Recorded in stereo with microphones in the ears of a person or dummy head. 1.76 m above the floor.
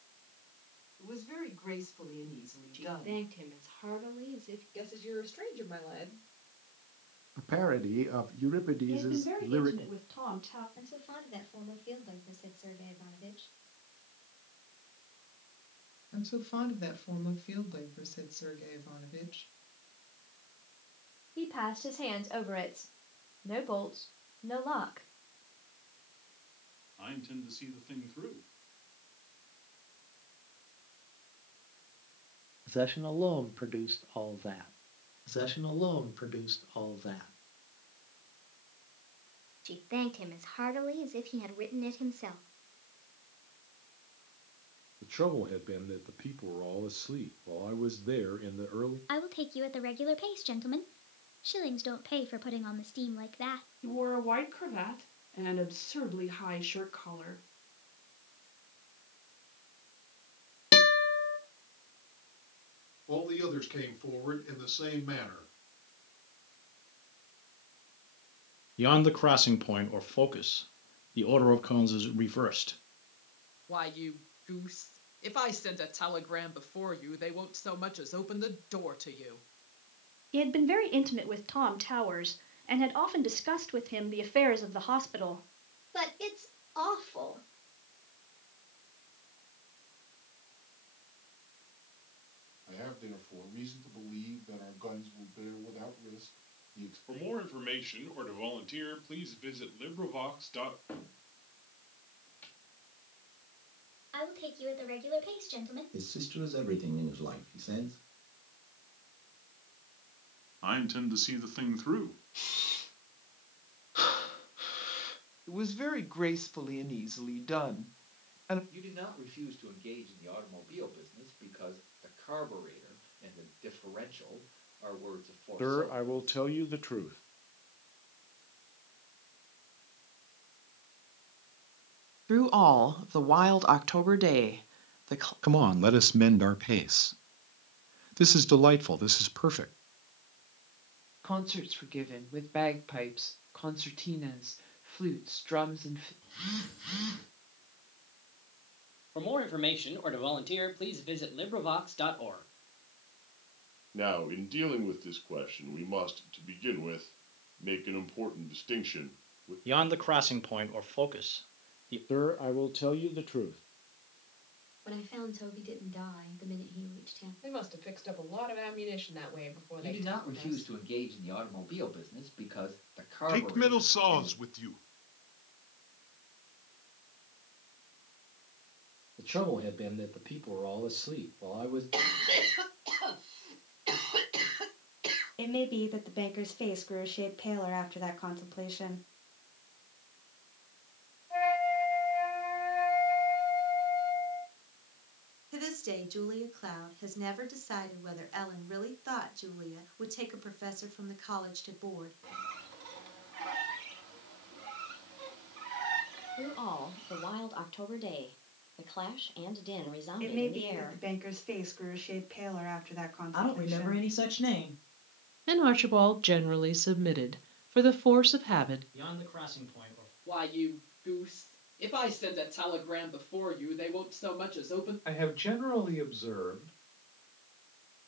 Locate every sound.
1.0 s a woman speaking: 10° left (ahead or behind), 6 m
2.7 s a woman speaking: 45° right (ahead or behind), 2.5 m
4.7 s a woman speaking: 5° left (ahead or behind), 5.5 m
7.4 s a man speaking: 70° right (ahead or behind), 0.8 m
8.9 s a woman speaking: 80° right, 1.6 m
10.8 s a woman speaking: 30° left (ahead or behind), 5 m
16.1 s a woman speaking: 55° left (ahead or behind), 2.5 m
21.4 s a woman speaking: 5° left (ahead or behind), 1.1 m
27.0 s a man speaking: centre (ahead or behind), 3.5 m
32.7 s a man speaking: 10° right (ahead or behind), 1.0 m
35.3 s a man speaking: 60° left (ahead or behind), 1.7 m
39.6 s a woman speaking: 45° right (ahead or behind), 1.0 m
45.0 s a man speaking: 60° right (ahead or behind), 0.8 m
49.1 s a woman speaking: 55° left (ahead or behind), 0.5 m
53.8 s a woman speaking: 40° left (ahead or behind), 2.5 m
60.7 s a guitar: 55° left (ahead or behind), 1.3 m
63.1 s a man speaking: 80° left, 3 m
68.8 s a man speaking: 70° left (ahead or behind), 0.6 m
73.7 s a woman speaking: 60° left (ahead or behind), 1.0 m
80.3 s a woman speaking: 45° right (ahead or behind), 1.1 m
85.9 s a woman speaking: 5° left (ahead or behind), 5.5 m
92.7 s a man speaking: 30° right (ahead or behind), 4.5 m
97.1 s a man speaking: centre (ahead or behind), 3 m
100.9 s a cupboard door: 10° left (ahead or behind), 1.9 m
104.1 s a woman speaking: 55° right (ahead or behind), 5 m
105.9 s a man speaking: 85° right, 2.5 m
110.6 s a man speaking: 70° right (ahead or behind), 1.6 m
112.3 s a camera shutter: 40° left (ahead or behind), 3.5 m
114.0 s breathing: 40° left (ahead or behind), 1.5 m
115.5 s a woman speaking: 5° left (ahead or behind), 1.2 m
118.7 s a man speaking: 45° right (ahead or behind), 4 m
125.6 s a man speaking: 15° left (ahead or behind), 0.9 m
132.3 s a woman speaking: 75° right (ahead or behind), 0.6 m
135.4 s a man speaking: 80° right, 0.6 m
141.2 s a woman speaking: 5° right (ahead or behind), 1.1 m
146.2 s a phone buzzing: 5° right (ahead or behind), 4 m
149.2 s a man speaking: 30° left (ahead or behind), 1.4 m
153.9 s a man speaking: 30° right (ahead or behind), 1.8 m
159.7 s a man speaking: 35° right (ahead or behind), 0.8 m
162.1 s a man speaking: 30° left (ahead or behind), 0.5 m
164.8 s a woman speaking: 10° left (ahead or behind), 6 m
167.4 s a woman speaking: centre (ahead or behind), 6 m
169.8 s a man speaking: 25° left (ahead or behind), 3.5 m
173.3 s a man speaking: 70° left (ahead or behind), 0.7 m
179.2 s a man speaking: 25° right (ahead or behind), 1.8 m
181.9 s a cough: 30° right (ahead or behind), 2.5 m
185.4 s a woman speaking: 25° left (ahead or behind), 1.7 m
191.3 s a flute: 5° left (ahead or behind), 6 m
195.5 s a woman speaking: 85° right, 2.5 m
202.2 s a squeak: 60° right (ahead or behind), 2 m
206.4 s a woman speaking: 25° left (ahead or behind), 1.9 m
210.2 s a woman speaking: 5° right (ahead or behind), 4.5 m
213.3 s a man speaking: 65° left (ahead or behind), 1.4 m
215.5 s a woman speaking: 55° right (ahead or behind), 0.9 m
218.9 s a man speaking: 65° right (ahead or behind), 3.5 m
220.3 s a woman speaking: 35° left (ahead or behind), 4 m
225.1 s a man speaking: 15° left (ahead or behind), 5 m